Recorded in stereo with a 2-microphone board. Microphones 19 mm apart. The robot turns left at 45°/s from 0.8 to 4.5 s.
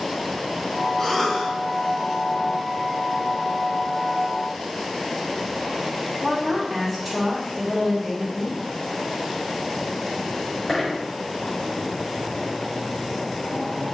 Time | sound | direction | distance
1.0 | a cough | 20° left (ahead or behind) | 1.7 m
6.2 | a woman speaking | 15° right (ahead or behind) | 2 m
10.7 | a dropped coin | 10° left (ahead or behind) | 2 m